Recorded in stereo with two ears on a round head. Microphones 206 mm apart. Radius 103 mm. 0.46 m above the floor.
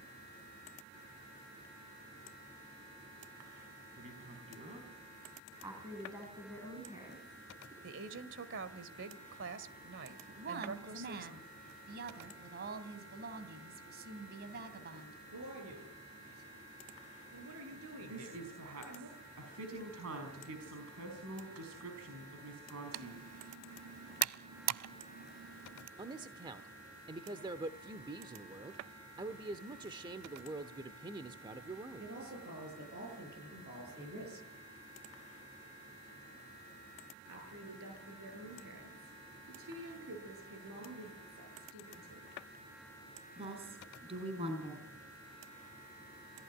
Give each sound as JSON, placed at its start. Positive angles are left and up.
{"t": 4.0, "sound": "a man speaking", "side_deg": -30, "distance_m": 4.5}
{"t": 5.6, "sound": "a woman speaking", "side_deg": -15, "distance_m": 4.0}
{"t": 7.8, "sound": "a woman speaking", "side_deg": -55, "distance_m": 1.8}
{"t": 10.3, "sound": "a woman speaking", "side_deg": -45, "distance_m": 3.0}
{"t": 15.3, "sound": "a man speaking", "side_deg": -70, "distance_m": 8.0}
{"t": 18.1, "sound": "a woman speaking", "side_deg": -70, "distance_m": 4.5}
{"t": 22.9, "sound": "typing on a keyboard", "side_deg": -75, "distance_m": 0.6}
{"t": 26.0, "sound": "a man speaking", "side_deg": -20, "distance_m": 0.9}
{"t": 32.0, "sound": "a man speaking", "side_deg": -45, "distance_m": 9.5}
{"t": 37.3, "sound": "a woman speaking", "side_deg": -65, "distance_m": 10.0}
{"t": 43.4, "sound": "a woman speaking", "side_deg": -25, "distance_m": 4.0}